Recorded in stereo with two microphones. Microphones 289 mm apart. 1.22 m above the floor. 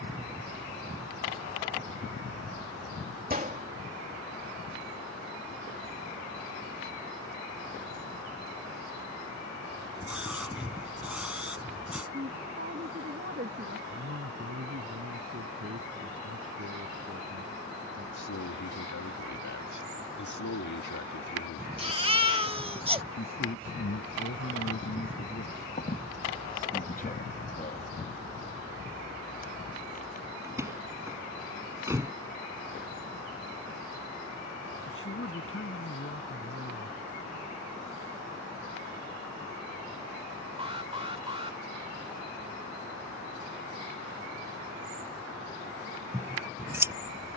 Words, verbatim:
Ah, community oriented based entrepreneurial program. Absolutely, these are very good events. And slowly it attracted younger generation. It, it's an organizing speaker chat. Uh, she would return on his wrath and glory.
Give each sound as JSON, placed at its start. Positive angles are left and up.
{"t": 3.3, "sound": "a gunshot", "side_deg": -30}
{"t": 10.0, "sound": "a scream", "side_deg": -5}
{"t": 12.1, "sound": "a woman speaking", "side_deg": -40}
{"t": 13.9, "sound": "a man speaking", "side_deg": -55}
{"t": 18.2, "sound": "a man speaking", "side_deg": 85}
{"t": 21.8, "sound": "a baby crying", "side_deg": -20}
{"t": 23.1, "sound": "a man speaking", "side_deg": 50}
{"t": 25.8, "sound": "a squeak", "side_deg": 30}
{"t": 30.4, "sound": "a door slam", "side_deg": -10}
{"t": 34.9, "sound": "a man speaking", "side_deg": 45}
{"t": 40.6, "sound": "an alarm", "side_deg": -20}
{"t": 46.1, "sound": "scissors", "side_deg": -10}